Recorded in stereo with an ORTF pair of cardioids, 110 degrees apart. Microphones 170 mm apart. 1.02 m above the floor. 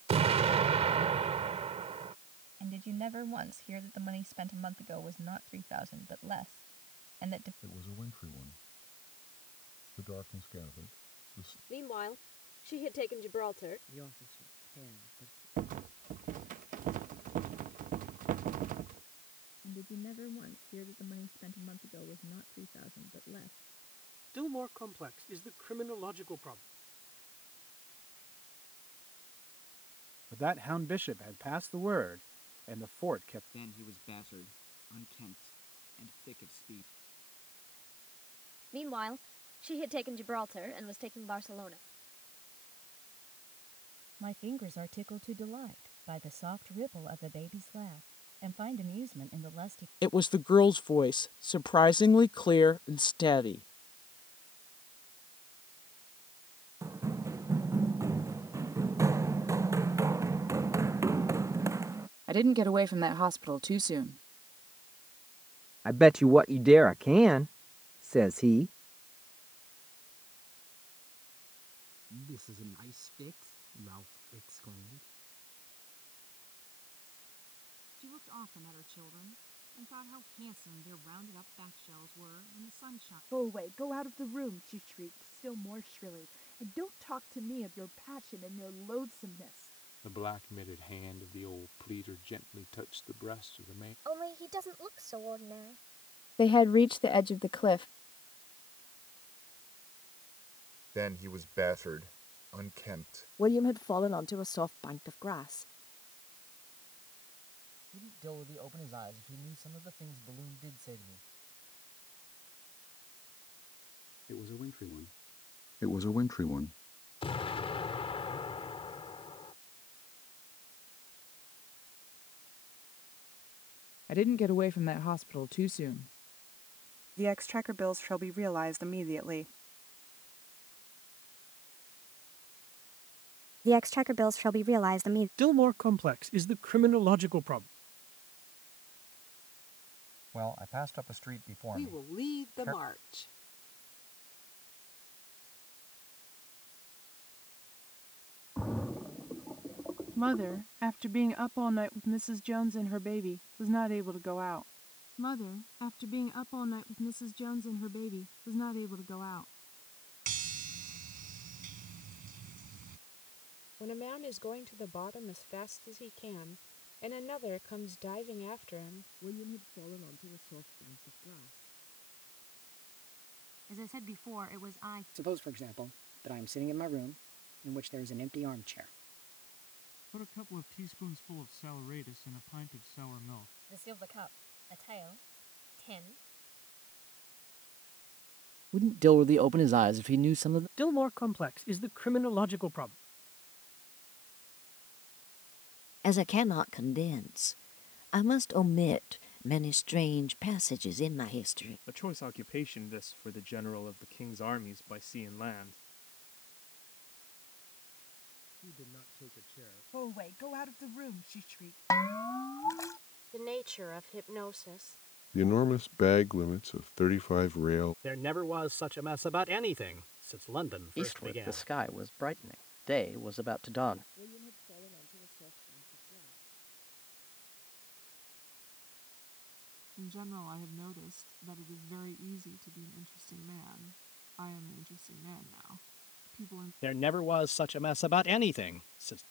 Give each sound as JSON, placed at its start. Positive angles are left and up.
{"t": 0.1, "sound": "an explosion", "azimuth_deg": -35}
{"t": 2.6, "sound": "a woman speaking", "azimuth_deg": -45}
{"t": 7.6, "sound": "a man speaking", "azimuth_deg": 25}
{"t": 11.7, "sound": "a woman speaking", "azimuth_deg": 55}
{"t": 13.9, "sound": "a man speaking", "azimuth_deg": 10}
{"t": 15.6, "sound": "a rattle", "azimuth_deg": -55}
{"t": 19.6, "sound": "a woman speaking", "azimuth_deg": 55}
{"t": 24.3, "sound": "a man speaking", "azimuth_deg": -10}
{"t": 30.3, "sound": "a man speaking", "azimuth_deg": -10}
{"t": 33.5, "sound": "a man speaking", "azimuth_deg": 35}
{"t": 38.7, "sound": "a woman speaking", "azimuth_deg": -5}
{"t": 44.2, "sound": "a woman speaking", "azimuth_deg": -40}
{"t": 50.0, "sound": "a woman speaking", "azimuth_deg": 30}
{"t": 56.8, "sound": "running footsteps", "azimuth_deg": -15}
{"t": 62.3, "sound": "a woman speaking", "azimuth_deg": -25}
{"t": 65.8, "sound": "a man speaking", "azimuth_deg": -5}
{"t": 72.1, "sound": "a man speaking", "azimuth_deg": -25}
{"t": 78.0, "sound": "a woman speaking", "azimuth_deg": -30}
{"t": 83.3, "sound": "a woman speaking", "azimuth_deg": 0}
{"t": 90.0, "sound": "a man speaking", "azimuth_deg": 35}
{"t": 94.0, "sound": "a woman speaking", "azimuth_deg": -20}
{"t": 96.4, "sound": "a woman speaking", "azimuth_deg": 30}
{"t": 101.0, "sound": "a man speaking", "azimuth_deg": -20}
{"t": 103.4, "sound": "a woman speaking", "azimuth_deg": 25}
{"t": 107.9, "sound": "a man speaking", "azimuth_deg": -25}
{"t": 114.3, "sound": "a man speaking", "azimuth_deg": 60}
{"t": 115.8, "sound": "a man speaking", "azimuth_deg": 20}
{"t": 117.2, "sound": "an explosion", "azimuth_deg": 35}
{"t": 124.1, "sound": "a woman speaking", "azimuth_deg": 55}
{"t": 127.2, "sound": "a woman speaking", "azimuth_deg": -15}
{"t": 133.7, "sound": "a woman speaking", "azimuth_deg": -20}
{"t": 135.4, "sound": "a man speaking", "azimuth_deg": -60}
{"t": 140.3, "sound": "a man speaking", "azimuth_deg": -15}
{"t": 141.7, "sound": "a woman speaking", "azimuth_deg": 30}
{"t": 148.6, "sound": "a splash", "azimuth_deg": 5}
{"t": 150.2, "sound": "a woman speaking", "azimuth_deg": -5}
{"t": 155.2, "sound": "a woman speaking", "azimuth_deg": 25}
{"t": 160.3, "sound": "a chime", "azimuth_deg": -55}
{"t": 163.8, "sound": "a woman speaking", "azimuth_deg": 40}
{"t": 169.2, "sound": "a woman speaking", "azimuth_deg": 65}
{"t": 173.7, "sound": "a woman speaking", "azimuth_deg": -15}
{"t": 175.2, "sound": "a man speaking", "azimuth_deg": -60}
{"t": 180.1, "sound": "a man speaking", "azimuth_deg": 65}
{"t": 183.7, "sound": "a woman speaking", "azimuth_deg": -35}
{"t": 188.7, "sound": "a man speaking", "azimuth_deg": -45}
{"t": 190.8, "sound": "a man speaking", "azimuth_deg": 10}
{"t": 196.0, "sound": "a woman speaking", "azimuth_deg": 50}
{"t": 201.9, "sound": "a man speaking", "azimuth_deg": 50}
{"t": 208.6, "sound": "a man speaking", "azimuth_deg": 25}
{"t": 209.9, "sound": "a woman speaking", "azimuth_deg": 60}
{"t": 211.9, "sound": "a bell", "azimuth_deg": 20}
{"t": 213.3, "sound": "a woman speaking", "azimuth_deg": -5}
{"t": 215.3, "sound": "a man speaking", "azimuth_deg": 40}
{"t": 218.0, "sound": "a man speaking", "azimuth_deg": -10}
{"t": 221.0, "sound": "a man speaking", "azimuth_deg": 5}
{"t": 224.2, "sound": "a woman speaking", "azimuth_deg": 50}
{"t": 230.0, "sound": "a woman speaking", "azimuth_deg": -25}
{"t": 236.8, "sound": "a man speaking", "azimuth_deg": 45}